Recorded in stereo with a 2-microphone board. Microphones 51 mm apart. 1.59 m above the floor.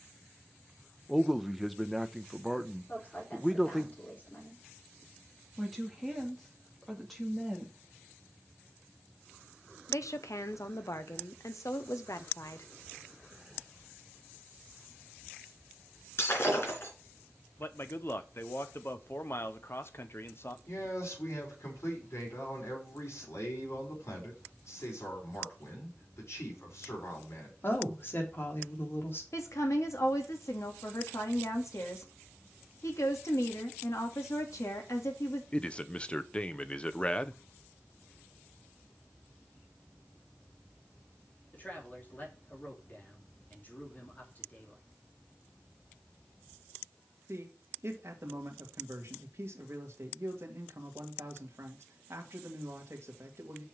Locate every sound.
1.1 s a man speaking: 5° right (ahead or behind), 0.9 m
2.9 s a woman speaking: 35° left (ahead or behind), 4 m
5.6 s a woman speaking: centre (ahead or behind), 2 m
9.9 s a woman speaking: 80° left, 1.0 m
16.2 s breaking glass: 50° left (ahead or behind), 3.5 m
17.6 s a man speaking: 50° left (ahead or behind), 0.9 m
20.7 s a man speaking: 60° left (ahead or behind), 5 m
27.6 s a woman speaking: 45° left (ahead or behind), 3 m
29.3 s a woman speaking: 80° left, 2.5 m
35.5 s a man speaking: 25° left (ahead or behind), 0.6 m
41.5 s a man speaking: 35° left (ahead or behind), 2.5 m
47.3 s a man speaking: 60° right (ahead or behind), 2 m